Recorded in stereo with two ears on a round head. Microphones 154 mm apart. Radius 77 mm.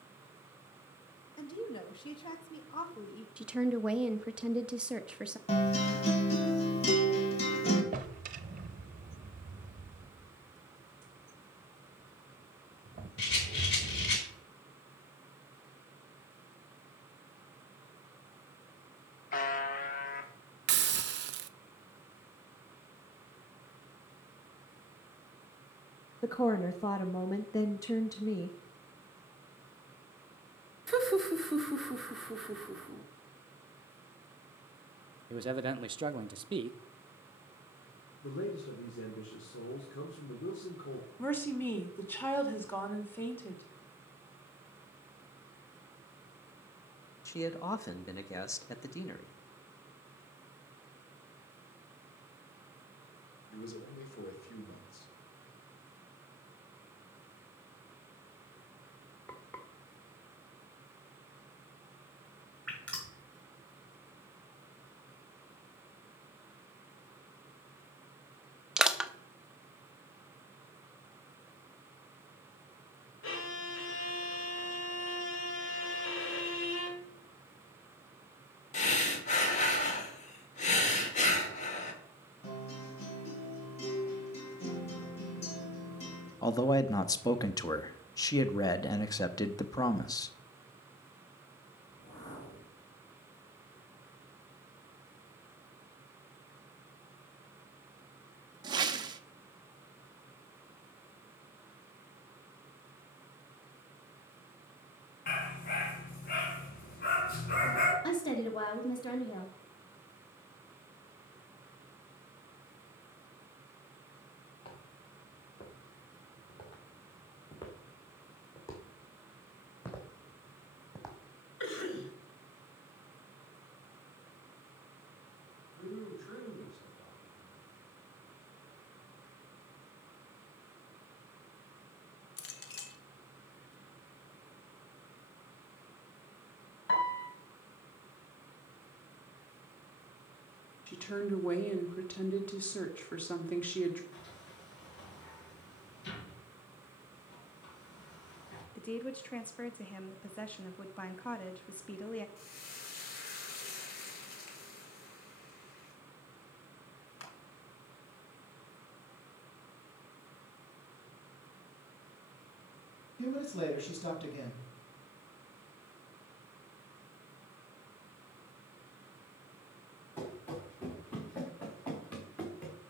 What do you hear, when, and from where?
1.4 s a woman speaking: 25° left (ahead or behind), 1.3 m
3.4 s a woman speaking: 5° right (ahead or behind), 0.7 m
5.5 s a guitar: 35° left (ahead or behind), 2.5 m
7.9 s a drawer: 50° right (ahead or behind), 0.8 m
13.2 s a rattle: 65° left (ahead or behind), 4.5 m
19.3 s a buzzer: 50° left (ahead or behind), 0.9 m
20.7 s a hiss: 65° right (ahead or behind), 0.6 m
26.2 s a woman speaking: 20° left (ahead or behind), 0.6 m
30.9 s laughter: centre (ahead or behind), 1.9 m
35.3 s a man speaking: 25° right (ahead or behind), 0.5 m
38.2 s a man speaking: 75° left (ahead or behind), 1.9 m
41.2 s a woman speaking: 10° left (ahead or behind), 1.9 m
47.2 s a man speaking: 20° left (ahead or behind), 0.8 m
53.5 s a man speaking: 55° left (ahead or behind), 2 m
59.3 s frying: 10° left (ahead or behind), 1.4 m
62.7 s dripping: 10° left (ahead or behind), 4.5 m
68.8 s crushing: 5° right (ahead or behind), 0.8 m
73.2 s a violin: 85° left, 2 m
78.7 s breathing: 40° left (ahead or behind), 1.7 m
82.4 s a guitar: 40° left (ahead or behind), 5 m
86.4 s a man speaking: 20° left (ahead or behind), 0.7 m
91.9 s a whoosh: 20° left (ahead or behind), 3 m
98.6 s a whoosh: 25° right (ahead or behind), 0.7 m
105.3 s a dog barking: 55° left (ahead or behind), 3 m
108.0 s a woman speaking: 25° left (ahead or behind), 1.8 m
114.7 s footsteps: 35° left (ahead or behind), 5 m; by 121.2 s centre (ahead or behind), 2 m
121.6 s a cough: 80° left, 4 m
125.8 s a man speaking: centre (ahead or behind), 5 m
132.4 s a clink: 60° left (ahead or behind), 1.5 m
136.9 s a piano: 75° left (ahead or behind), 4 m
140.9 s a woman speaking: 10° left (ahead or behind), 2 m
144.1 s a sliding door: 70° left (ahead or behind), 3 m
148.8 s a woman speaking: 10° left (ahead or behind), 0.8 m
152.4 s frying: 55° left (ahead or behind), 2 m
157.2 s crushing: 80° left, 3.5 m
163.2 s a man speaking: 35° left (ahead or behind), 4 m
170.2 s running footsteps: 10° left (ahead or behind), 5 m; by 172.9 s 5° left (ahead or behind), 3.5 m